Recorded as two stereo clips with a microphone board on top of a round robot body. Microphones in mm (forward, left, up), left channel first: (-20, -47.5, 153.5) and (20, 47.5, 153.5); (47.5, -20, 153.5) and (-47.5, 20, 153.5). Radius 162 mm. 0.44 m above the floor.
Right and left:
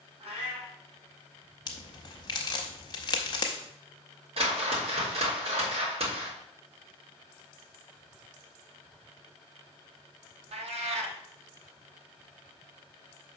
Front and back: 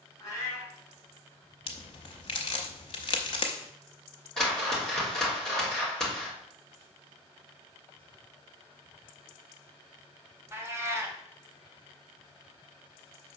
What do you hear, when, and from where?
0.2 s a cat meowing: 35° left, 2.5 m
1.7 s a crack: 60° right, 0.6 m
4.4 s a whoosh: 60° left, 2.5 m
10.5 s a cat meowing: 90° left, 0.8 m